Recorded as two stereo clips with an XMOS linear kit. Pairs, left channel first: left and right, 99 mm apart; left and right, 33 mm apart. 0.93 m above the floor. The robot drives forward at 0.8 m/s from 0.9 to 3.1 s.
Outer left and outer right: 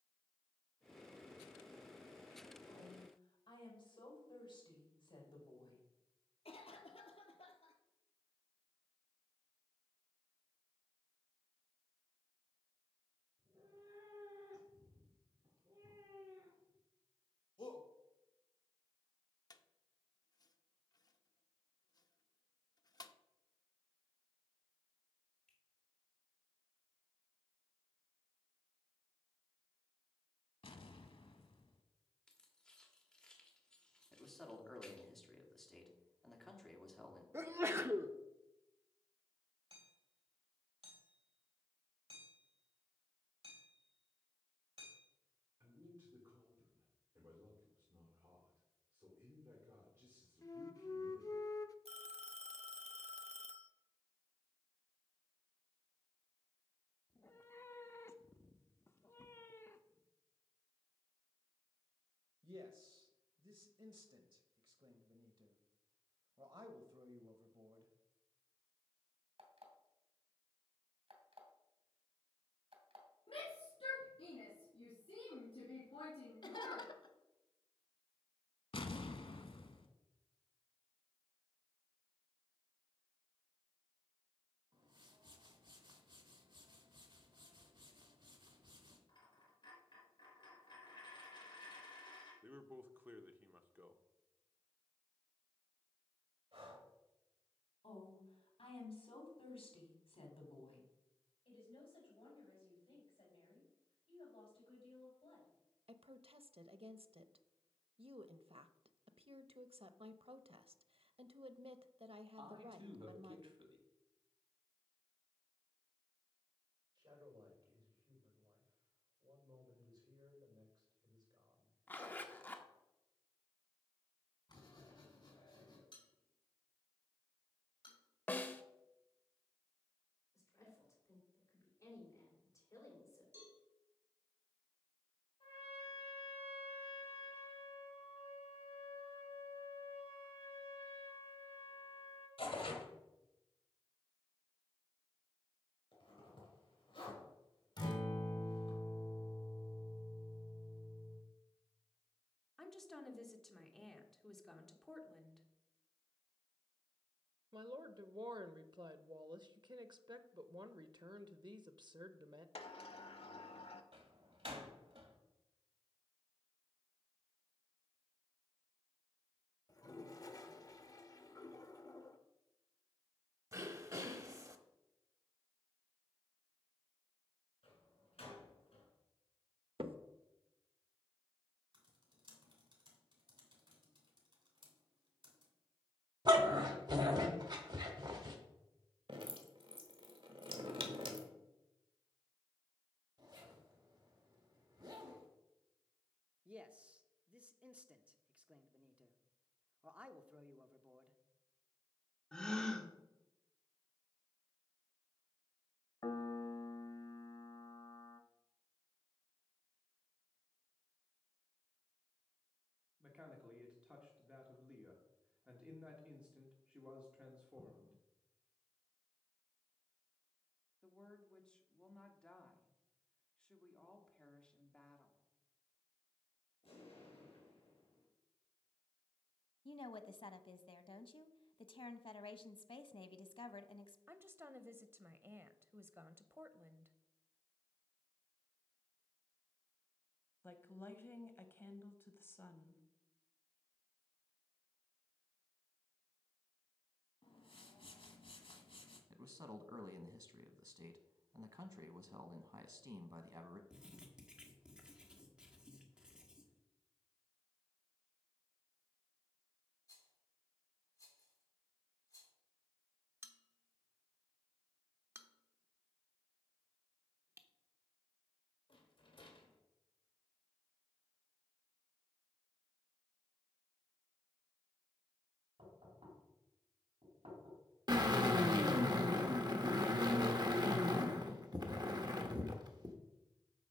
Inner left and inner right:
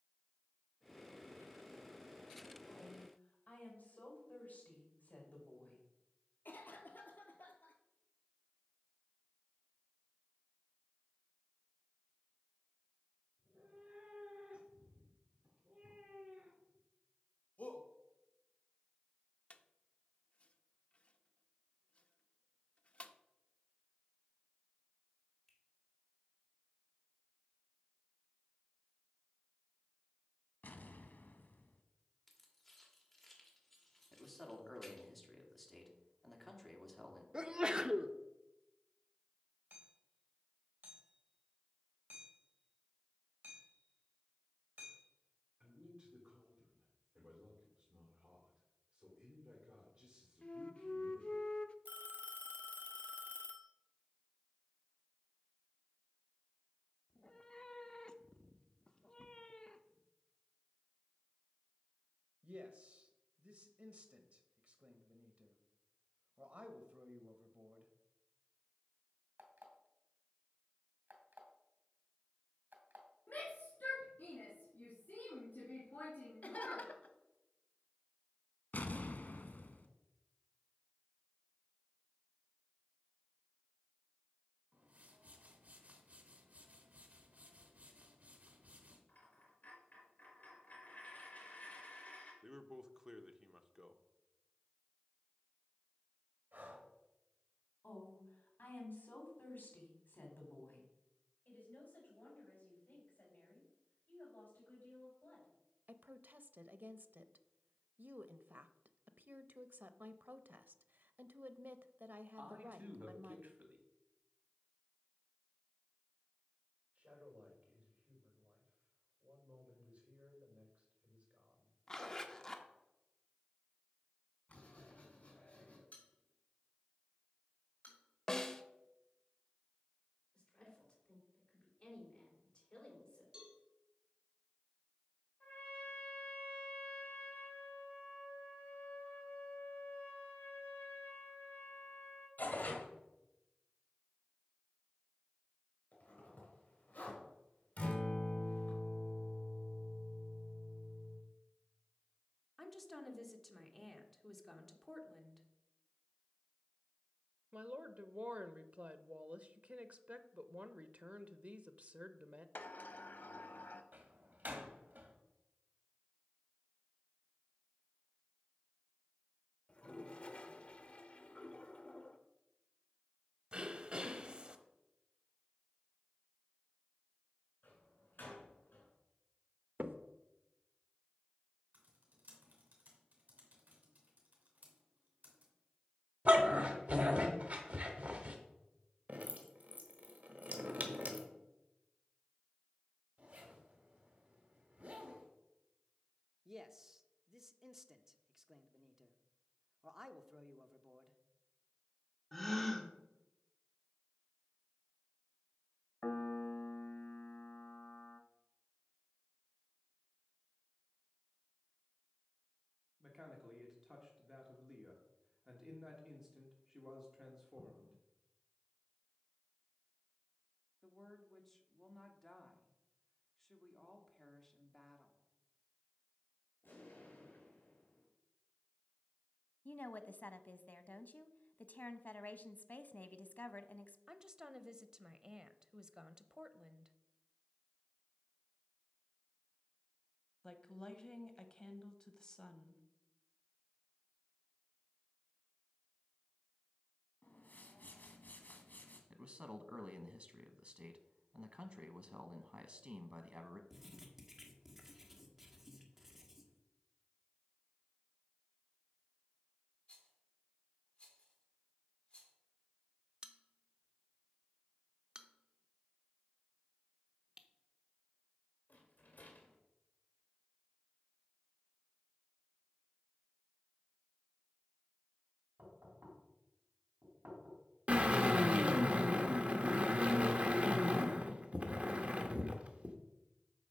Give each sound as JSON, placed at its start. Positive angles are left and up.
{"t": 2.7, "sound": "a woman speaking", "side_deg": 60, "distance_m": 4.5}
{"t": 6.5, "sound": "a cough", "side_deg": 80, "distance_m": 1.8}
{"t": 13.4, "sound": "a cat meowing", "side_deg": -40, "distance_m": 3.0}
{"t": 17.6, "sound": "a shout", "side_deg": 60, "distance_m": 1.6}
{"t": 19.5, "sound": "a squeak", "side_deg": 40, "distance_m": 0.5}
{"t": 25.5, "sound": "a finger snap", "side_deg": 10, "distance_m": 3.5}
{"t": 30.6, "sound": "an explosion", "side_deg": 70, "distance_m": 0.8}
{"t": 32.3, "sound": "keys jangling", "side_deg": 10, "distance_m": 1.7}
{"t": 34.1, "sound": "a man speaking", "side_deg": 0, "distance_m": 1.8}
{"t": 37.3, "sound": "a sneeze", "side_deg": -25, "distance_m": 0.7}
{"t": 39.7, "sound": "hammering", "side_deg": -65, "distance_m": 3.0}
{"t": 45.6, "sound": "a man speaking", "side_deg": -35, "distance_m": 3.0}
{"t": 50.4, "sound": "a flute", "side_deg": 35, "distance_m": 0.6}
{"t": 51.9, "sound": "a phone ringing", "side_deg": -85, "distance_m": 0.7}
{"t": 57.1, "sound": "a cat meowing", "side_deg": 25, "distance_m": 0.5}
{"t": 62.4, "sound": "a man speaking", "side_deg": -55, "distance_m": 0.9}
{"t": 69.4, "sound": "an alarm clock", "side_deg": -75, "distance_m": 1.9}
{"t": 73.3, "sound": "a shout", "side_deg": 70, "distance_m": 2.5}
{"t": 76.4, "sound": "laughter", "side_deg": 50, "distance_m": 1.2}
{"t": 78.7, "sound": "an explosion", "side_deg": 65, "distance_m": 0.8}
{"t": 84.7, "sound": "a whoosh", "side_deg": -55, "distance_m": 1.5}
{"t": 89.1, "sound": "a dropped coin", "side_deg": 55, "distance_m": 4.0}
{"t": 92.4, "sound": "a man speaking", "side_deg": -20, "distance_m": 0.7}
{"t": 96.5, "sound": "breathing", "side_deg": -70, "distance_m": 1.6}
{"t": 97.8, "sound": "a woman speaking", "side_deg": 75, "distance_m": 2.5}
{"t": 101.5, "sound": "a woman speaking", "side_deg": 65, "distance_m": 4.5}
{"t": 105.9, "sound": "a woman speaking", "side_deg": -75, "distance_m": 0.6}
{"t": 112.4, "sound": "a man speaking", "side_deg": -70, "distance_m": 1.8}
{"t": 117.0, "sound": "a man speaking", "side_deg": -50, "distance_m": 4.0}
{"t": 121.9, "sound": "a zipper", "side_deg": 20, "distance_m": 0.9}
{"t": 124.5, "sound": "writing", "side_deg": 45, "distance_m": 5.0}
{"t": 125.9, "sound": "a bell", "side_deg": 55, "distance_m": 5.0}
{"t": 128.3, "sound": "a snare drum", "side_deg": 20, "distance_m": 0.7}
{"t": 130.3, "sound": "a woman speaking", "side_deg": 30, "distance_m": 4.0}
{"t": 133.3, "sound": "a cowbell", "side_deg": -25, "distance_m": 4.0}
{"t": 135.4, "sound": "a trumpet", "side_deg": 65, "distance_m": 5.0}
{"t": 142.4, "sound": "tearing paper", "side_deg": 70, "distance_m": 1.4}
{"t": 145.9, "sound": "a zipper", "side_deg": 60, "distance_m": 3.5}
{"t": 147.8, "sound": "a guitar", "side_deg": 50, "distance_m": 2.0}
{"t": 152.6, "sound": "a woman speaking", "side_deg": 0, "distance_m": 1.1}
{"t": 157.5, "sound": "a woman speaking", "side_deg": -50, "distance_m": 0.5}
{"t": 162.6, "sound": "a sliding door", "side_deg": 75, "distance_m": 0.7}
{"t": 163.9, "sound": "a door slam", "side_deg": -75, "distance_m": 1.4}
{"t": 169.7, "sound": "a toilet flushing", "side_deg": 40, "distance_m": 0.7}
{"t": 173.5, "sound": "throat clearing", "side_deg": -35, "distance_m": 0.7}
{"t": 177.6, "sound": "a door slam", "side_deg": 85, "distance_m": 3.5}
{"t": 179.8, "sound": "a crack", "side_deg": -65, "distance_m": 0.6}
{"t": 181.7, "sound": "typing on a keyboard", "side_deg": -55, "distance_m": 2.5}
{"t": 186.2, "sound": "a dog barking", "side_deg": -50, "distance_m": 1.4}
{"t": 189.1, "sound": "dripping", "side_deg": -60, "distance_m": 1.4}
{"t": 193.2, "sound": "a zipper", "side_deg": -50, "distance_m": 2.0}
{"t": 196.4, "sound": "a man speaking", "side_deg": -15, "distance_m": 0.7}
{"t": 202.3, "sound": "a gasp", "side_deg": 5, "distance_m": 1.1}
{"t": 206.0, "sound": "a piano", "side_deg": 45, "distance_m": 0.7}
{"t": 213.0, "sound": "a man speaking", "side_deg": -15, "distance_m": 1.3}
{"t": 217.6, "sound": "an explosion", "side_deg": -35, "distance_m": 0.6}
{"t": 220.8, "sound": "a woman speaking", "side_deg": 10, "distance_m": 1.4}
{"t": 226.6, "sound": "an explosion", "side_deg": 85, "distance_m": 4.5}
{"t": 229.7, "sound": "a woman speaking", "side_deg": 60, "distance_m": 0.6}
{"t": 234.1, "sound": "a woman speaking", "side_deg": -25, "distance_m": 0.5}
{"t": 240.4, "sound": "a woman speaking", "side_deg": 20, "distance_m": 0.8}
{"t": 247.2, "sound": "a whoosh", "side_deg": 70, "distance_m": 1.3}
{"t": 249.1, "sound": "a man speaking", "side_deg": -50, "distance_m": 0.7}
{"t": 253.7, "sound": "writing", "side_deg": -10, "distance_m": 1.4}
{"t": 259.9, "sound": "a rattle", "side_deg": 35, "distance_m": 3.0}
{"t": 263.2, "sound": "a bell", "side_deg": -25, "distance_m": 0.8}
{"t": 268.7, "sound": "a rattle", "side_deg": 60, "distance_m": 1.9}
{"t": 275.6, "sound": "knocking", "side_deg": -80, "distance_m": 3.0}
{"t": 277.9, "sound": "a drill", "side_deg": -45, "distance_m": 1.1}